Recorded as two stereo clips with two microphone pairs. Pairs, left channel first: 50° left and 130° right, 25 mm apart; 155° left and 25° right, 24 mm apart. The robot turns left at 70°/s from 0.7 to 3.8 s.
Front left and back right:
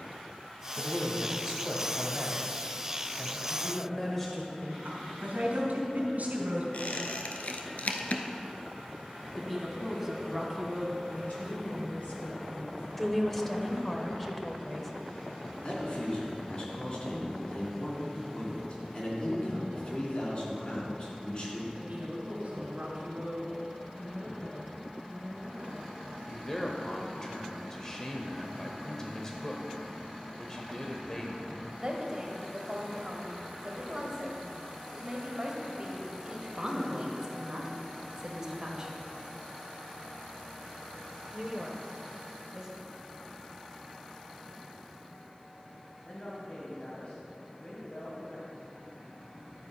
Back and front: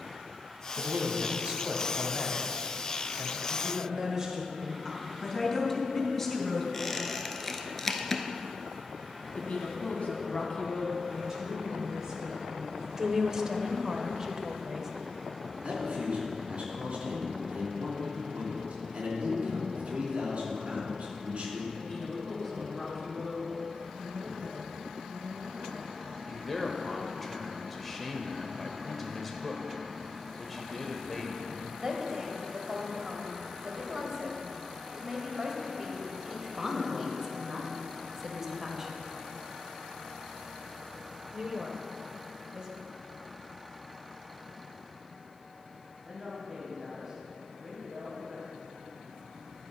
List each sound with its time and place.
0.8 s a man speaking: 15° right, 1.5 m; by 3.4 s 160° left, 1.5 m
3.5 s a man speaking: 15° left, 1.1 m; by 4.8 s 5° right, 1.1 m
4.8 s a woman speaking: 130° right, 2.5 m
6.7 s a squeak: 75° left, 0.8 m
9.4 s a woman speaking: 145° left, 2 m
11.1 s a woman speaking: 45° left, 3.5 m
13.0 s a woman speaking: 25° right, 0.9 m
15.6 s a man speaking: 10° left, 3 m
21.8 s a woman speaking: 155° right, 2 m
23.9 s a woman speaking: 15° right, 3 m
26.3 s a man speaking: 75° left, 1.0 m
31.8 s a woman speaking: 80° right, 1.9 m
36.3 s a woman speaking: 80° right, 1.4 m
41.3 s a woman speaking: 70° right, 0.9 m
46.0 s a woman speaking: 50° left, 2.5 m